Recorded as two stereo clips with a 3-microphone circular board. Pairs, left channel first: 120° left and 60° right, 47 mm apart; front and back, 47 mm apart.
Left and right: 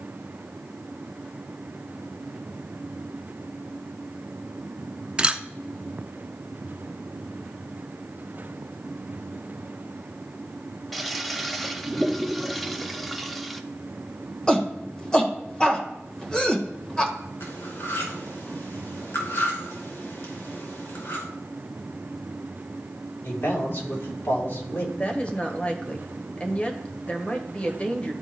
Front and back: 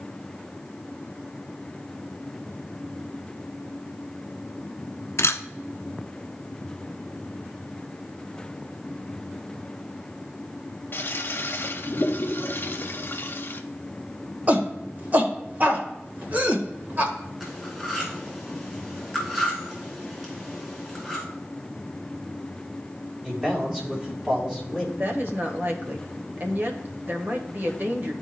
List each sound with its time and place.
5.2 s a camera shutter: 10° left, 0.6 m
10.9 s a toilet flushing: 30° left, 0.7 m
14.5 s a shout: straight behind, 1.4 m
17.4 s cutlery clinking: 95° left, 2.5 m
23.2 s a man speaking: 110° left, 3 m
24.9 s a woman speaking: 175° left, 1.2 m